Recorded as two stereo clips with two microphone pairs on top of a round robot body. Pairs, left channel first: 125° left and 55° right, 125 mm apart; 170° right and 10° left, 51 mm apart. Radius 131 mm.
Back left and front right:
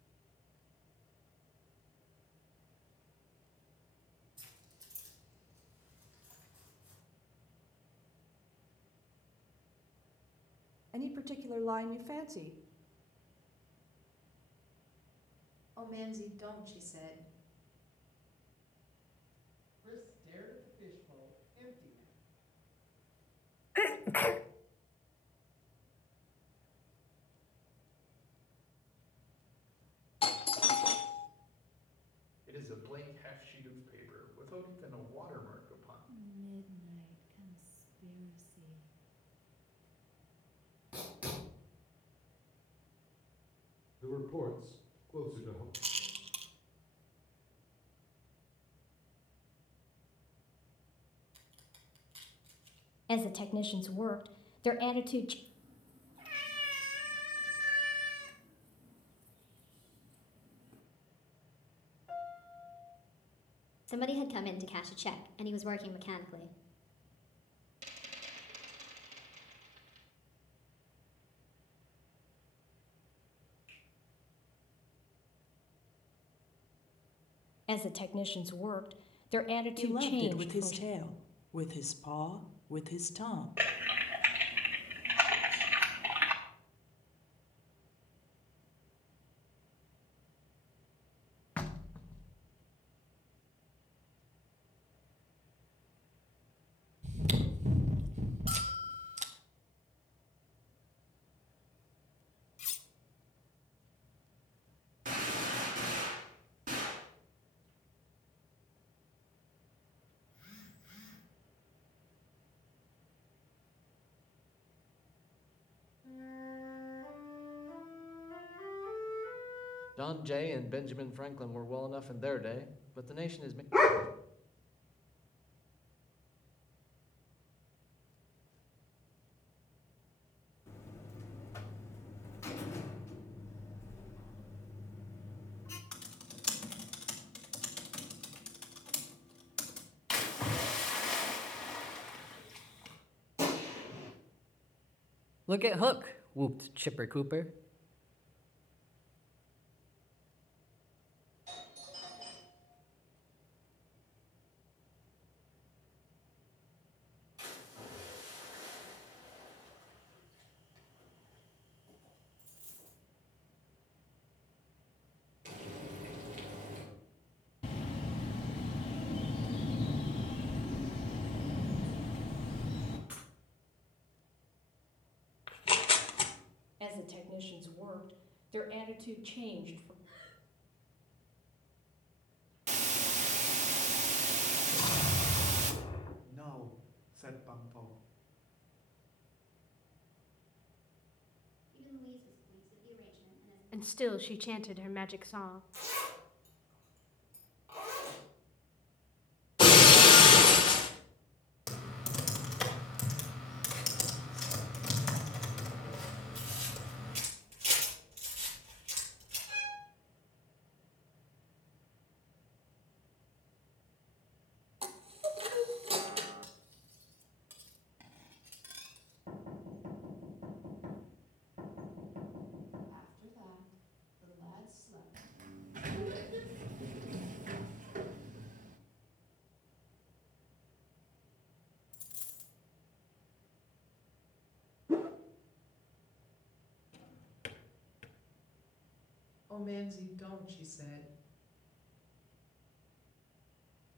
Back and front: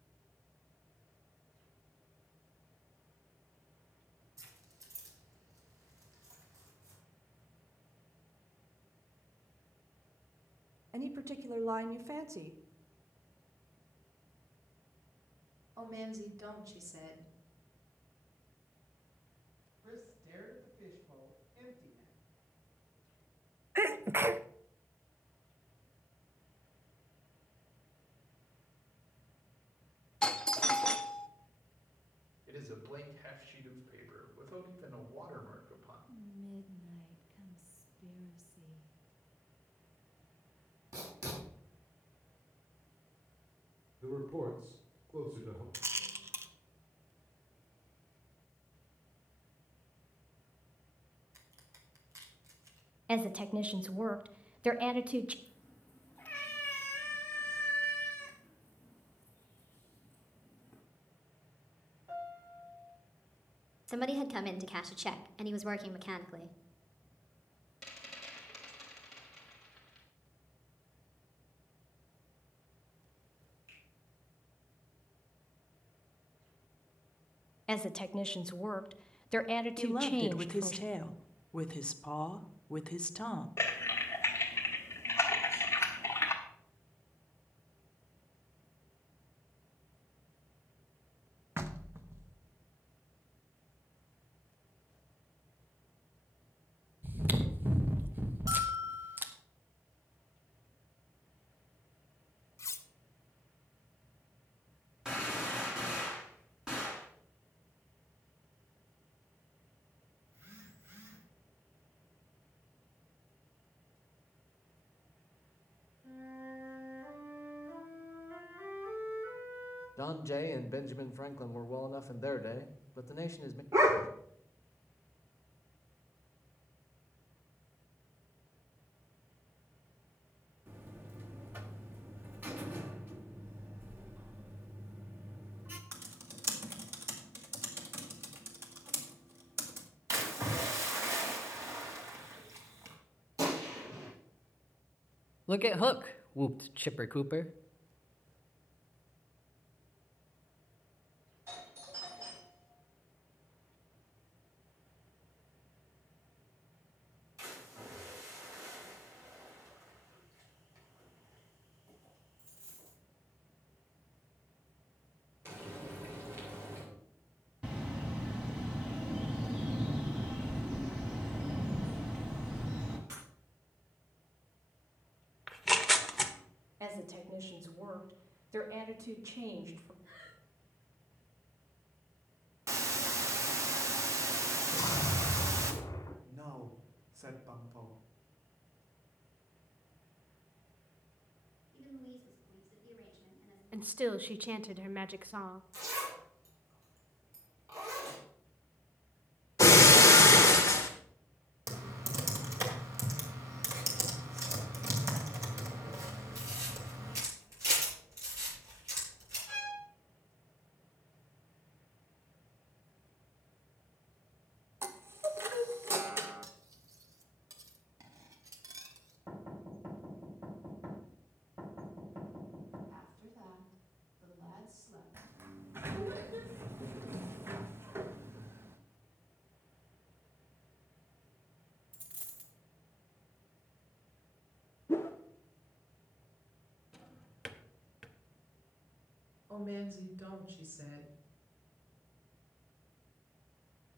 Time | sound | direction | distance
4.4 | keys jangling | straight ahead | 2 m
10.9 | a woman speaking | 10° left | 1.2 m
15.8 | a woman speaking | 15° left | 3 m
19.8 | a woman speaking | straight ahead | 6.5 m
23.8 | a sneeze | 55° left | 0.6 m
30.2 | a doorbell | 120° left | 0.9 m
32.5 | a man speaking | 20° left | 4 m
36.1 | whispering | 75° right | 0.7 m
40.9 | writing | 25° left | 6 m
44.0 | a man speaking | 55° left | 2.5 m
45.7 | a rattle | 15° right | 0.9 m
51.3 | a crack | 10° right | 2.5 m
53.1 | a woman speaking | 75° left | 1.0 m
55.5 | a cat meowing | 100° right | 1.0 m
62.1 | a piano | 40° left | 3.5 m
63.9 | a woman speaking | 95° left | 1.2 m
67.8 | a rattle | 80° right | 1.3 m
73.7 | a finger snap | 20° left | 5.5 m
77.7 | a woman speaking | 115° left | 0.9 m
79.8 | a woman speaking | 120° left | 1.1 m
83.6 | typing on a keyboard | 125° right | 0.9 m
91.6 | knocking | 50° left | 1.1 m
97.0 | chewing | 35° right | 1.2 m
98.5 | a bell | 15° right | 0.8 m
102.6 | cutlery clinking | 160° left | 0.6 m
105.0 | a gunshot | 70° right | 1.7 m
110.3 | a phone buzzing | 50° left | 4.5 m
116.0 | a flute | 65° left | 3 m
120.0 | a man speaking | 150° right | 1.2 m
123.7 | a dog barking | 35° left | 1.2 m
130.7 | a buzzer | 60° left | 1.6 m
135.9 | typing on a keyboard | 45° left | 2 m
140.1 | a splash | 40° left | 1.7 m
143.4 | a gunshot | 15° left | 4.5 m
145.5 | a man speaking | 125° right | 0.6 m
151.5 | a doorbell | 30° right | 6 m
157.4 | a splash | 10° left | 6.5 m
162.4 | a dropped coin | 25° right | 5.5 m
165.4 | frying | 30° right | 3 m
167.6 | a bird | 80° left | 1.0 m
173.1 | breaking glass | 25° left | 6.5 m
175.5 | tearing paper | 95° left | 1.3 m
176.8 | a woman speaking | 10° right | 2 m
180.0 | breathing | straight ahead | 8.5 m
182.7 | a hiss | 20° right | 0.6 m
184.7 | an explosion | 175° right | 1.6 m
186.2 | a man speaking | 30° left | 2.5 m
191.7 | a woman speaking | straight ahead | 8.5 m
193.7 | a woman speaking | 55° left | 0.9 m
195.7 | a zipper | 15° left | 4.5 m
199.6 | breaking glass | straight behind | 0.7 m
201.7 | typing on a keyboard | 40° left | 1.9 m
206.3 | a camera shutter | 10° right | 7 m
209.5 | a violin | 10° right | 7 m
214.8 | a chime | 20° right | 1.4 m
216.4 | cutlery clinking | 20° left | 1.4 m
219.3 | knocking | 25° right | 4 m
222.9 | a woman speaking | 5° left | 7.5 m
225.1 | a sliding door | 35° right | 0.6 m
231.9 | a dropped coin | 70° left | 1.3 m
234.9 | a whoosh | 120° right | 0.6 m
236.9 | a drawer | 95° left | 0.8 m
239.5 | a woman speaking | 55° left | 5 m